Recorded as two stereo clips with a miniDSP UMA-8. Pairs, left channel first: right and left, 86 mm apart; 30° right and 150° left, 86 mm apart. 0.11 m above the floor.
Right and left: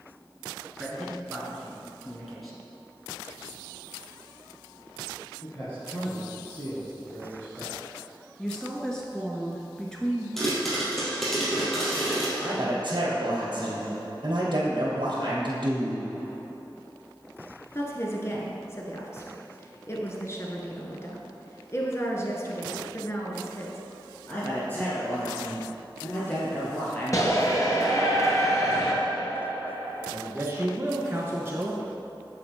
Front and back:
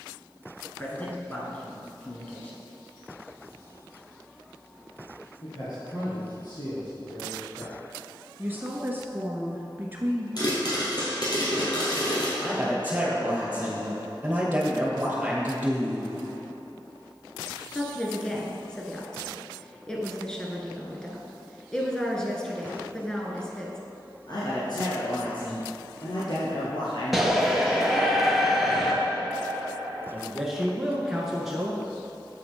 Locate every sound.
0.8 s a man speaking: straight ahead, 1.6 m
5.4 s a man speaking: 40° right, 2.5 m
8.4 s a woman speaking: 165° right, 1.2 m
10.4 s a pop: 5° right, 3 m
12.4 s a man speaking: 80° left, 3 m
17.8 s a woman speaking: 105° right, 1.3 m
24.3 s a man speaking: 25° right, 2.0 m
27.1 s a shout: 125° right, 1.9 m
30.1 s a man speaking: 70° left, 1.2 m